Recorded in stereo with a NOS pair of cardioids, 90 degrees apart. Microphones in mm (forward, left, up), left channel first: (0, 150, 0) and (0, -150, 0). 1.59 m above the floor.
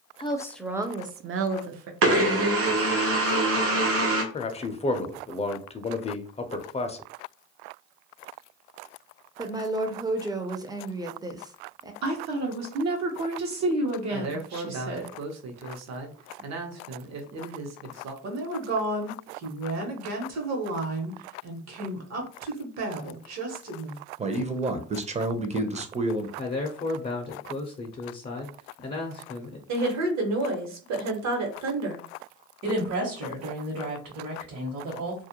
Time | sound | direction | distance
0.2 | a woman speaking | 20° left | 0.7 m
2.0 | a blender | 50° right | 0.6 m
4.3 | a man speaking | 20° left | 0.5 m
9.4 | a woman speaking | 15° right | 0.5 m
12.0 | a woman speaking | 65° right | 0.8 m
14.1 | a man speaking | 65° right | 0.9 m
18.2 | a woman speaking | 60° right | 1.1 m
24.2 | a man speaking | 20° right | 0.6 m
26.4 | a man speaking | 30° left | 0.5 m
29.7 | a woman speaking | 65° right | 1.1 m
32.6 | a woman speaking | 55° right | 1.1 m